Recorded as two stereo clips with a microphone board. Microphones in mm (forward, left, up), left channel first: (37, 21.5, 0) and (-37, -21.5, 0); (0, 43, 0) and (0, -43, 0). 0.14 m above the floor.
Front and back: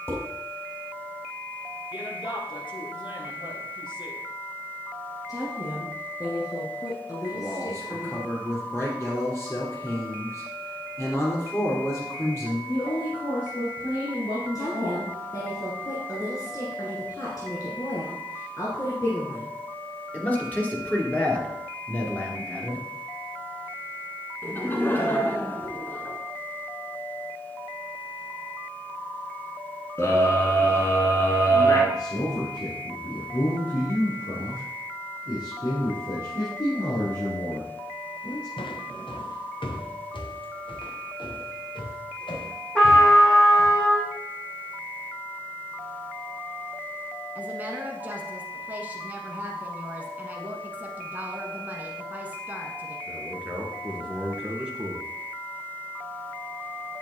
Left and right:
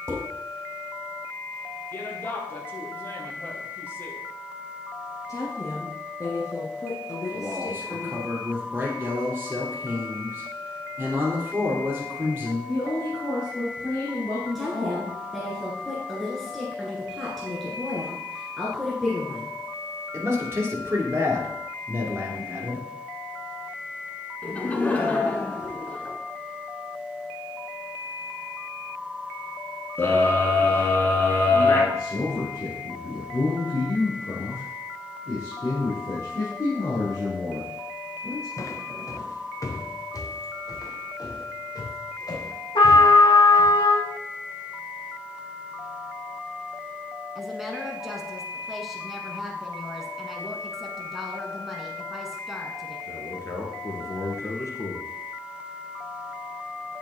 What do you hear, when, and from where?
0.1 s dishes clattering: 35° right, 4.5 m
1.9 s a woman speaking: 30° left, 2.5 m
5.3 s a woman speaking: 60° left, 2 m
7.3 s a man speaking: 25° right, 4 m
12.7 s a woman speaking: 35° left, 4 m
14.6 s a woman speaking: 5° left, 2.5 m
20.1 s a man speaking: 35° right, 2.5 m
24.4 s laughter: 45° left, 1.2 m
30.0 s a scream: 55° left, 1.9 m
31.9 s a man speaking: 50° left, 4 m
38.6 s footsteps: 40° left, 1.3 m; by 43.8 s 50° left, 4 m
42.8 s a trumpet: 110° left, 3 m
47.4 s a woman speaking: 170° right, 1.4 m
53.1 s a man speaking: 135° left, 2.5 m